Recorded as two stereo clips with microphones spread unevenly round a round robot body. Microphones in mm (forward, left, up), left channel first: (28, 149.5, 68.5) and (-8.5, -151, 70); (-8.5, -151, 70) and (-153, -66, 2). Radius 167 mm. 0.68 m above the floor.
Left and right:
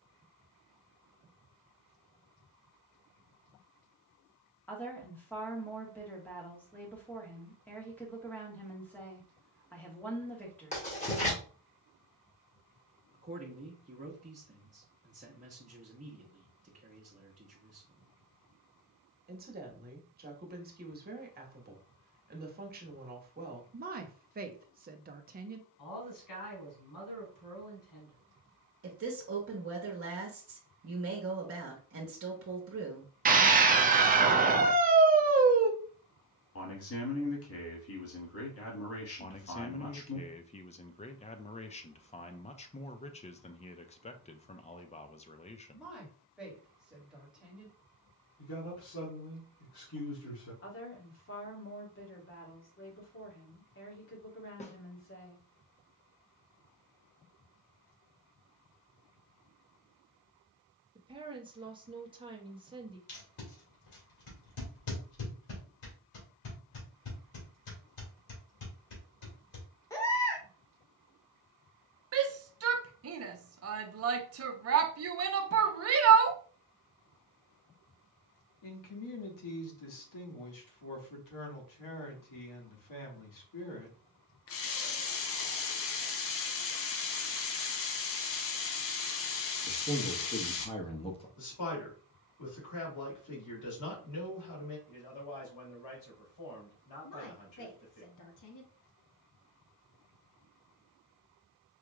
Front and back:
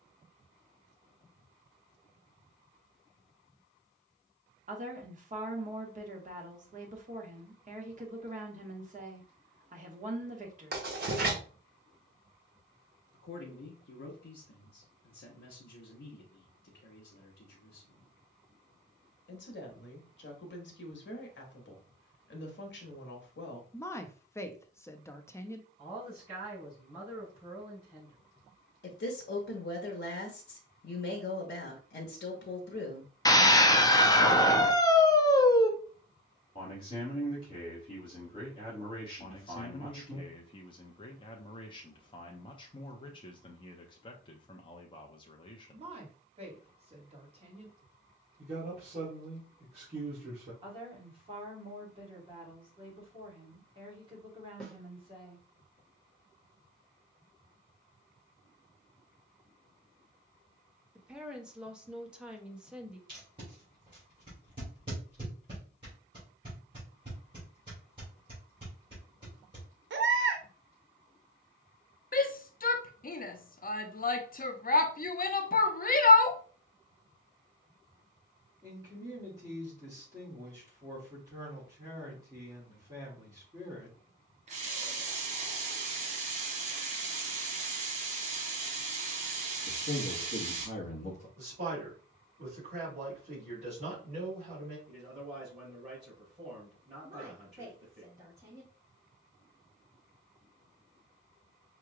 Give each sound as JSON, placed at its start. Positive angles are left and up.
{"t": 4.7, "sound": "a woman speaking", "azimuth_deg": 165, "distance_m": 1.3}
{"t": 10.7, "sound": "writing", "azimuth_deg": 150, "distance_m": 1.7}
{"t": 13.1, "sound": "a man speaking", "azimuth_deg": -40, "distance_m": 0.9}
{"t": 19.3, "sound": "a woman speaking", "azimuth_deg": -45, "distance_m": 1.2}
{"t": 23.7, "sound": "a woman speaking", "azimuth_deg": -130, "distance_m": 0.7}
{"t": 25.8, "sound": "a man speaking", "azimuth_deg": 80, "distance_m": 3.0}
{"t": 28.8, "sound": "a woman speaking", "azimuth_deg": -60, "distance_m": 1.0}
{"t": 33.2, "sound": "a scream", "azimuth_deg": -125, "distance_m": 0.8}
{"t": 36.5, "sound": "a man speaking", "azimuth_deg": 50, "distance_m": 1.5}
{"t": 39.2, "sound": "a man speaking", "azimuth_deg": 50, "distance_m": 0.6}
{"t": 45.7, "sound": "a woman speaking", "azimuth_deg": 175, "distance_m": 1.7}
{"t": 48.4, "sound": "a man speaking", "azimuth_deg": 110, "distance_m": 1.9}
{"t": 50.6, "sound": "a woman speaking", "azimuth_deg": 120, "distance_m": 1.7}
{"t": 54.6, "sound": "a snare drum", "azimuth_deg": 110, "distance_m": 1.0}
{"t": 61.0, "sound": "a woman speaking", "azimuth_deg": -165, "distance_m": 0.9}
{"t": 63.1, "sound": "tape being pulled", "azimuth_deg": 85, "distance_m": 1.9}
{"t": 69.9, "sound": "a baby crying", "azimuth_deg": 165, "distance_m": 0.8}
{"t": 72.1, "sound": "a shout", "azimuth_deg": -80, "distance_m": 0.7}
{"t": 78.6, "sound": "a man speaking", "azimuth_deg": 85, "distance_m": 1.5}
{"t": 84.5, "sound": "a running tap", "azimuth_deg": 125, "distance_m": 0.7}
{"t": 89.7, "sound": "a man speaking", "azimuth_deg": 25, "distance_m": 0.9}
{"t": 91.4, "sound": "a man speaking", "azimuth_deg": 105, "distance_m": 2.5}
{"t": 94.9, "sound": "a man speaking", "azimuth_deg": 85, "distance_m": 2.5}
{"t": 97.0, "sound": "a woman speaking", "azimuth_deg": 85, "distance_m": 1.4}